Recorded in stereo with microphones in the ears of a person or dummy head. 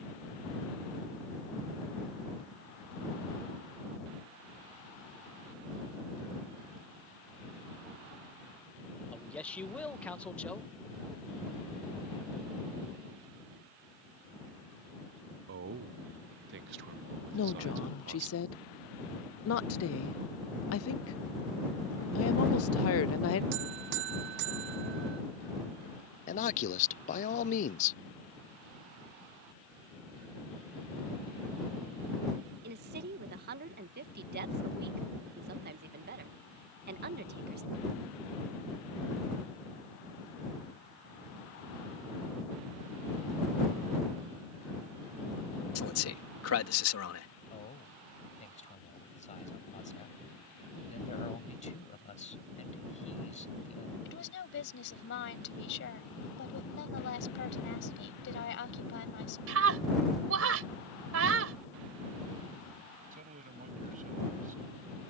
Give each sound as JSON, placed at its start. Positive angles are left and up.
{"t": 9.1, "sound": "a man speaking", "side_deg": 5}
{"t": 15.5, "sound": "a man speaking", "side_deg": -65}
{"t": 17.3, "sound": "a woman speaking", "side_deg": 75}
{"t": 23.5, "sound": "a buzzer", "side_deg": -60}
{"t": 26.3, "sound": "a man speaking", "side_deg": 40}
{"t": 32.6, "sound": "a woman speaking", "side_deg": -55}
{"t": 45.8, "sound": "a man speaking", "side_deg": 85}
{"t": 47.5, "sound": "a man speaking", "side_deg": 35}
{"t": 54.0, "sound": "a woman speaking", "side_deg": 65}
{"t": 59.5, "sound": "a scream", "side_deg": -85}
{"t": 63.1, "sound": "a man speaking", "side_deg": -45}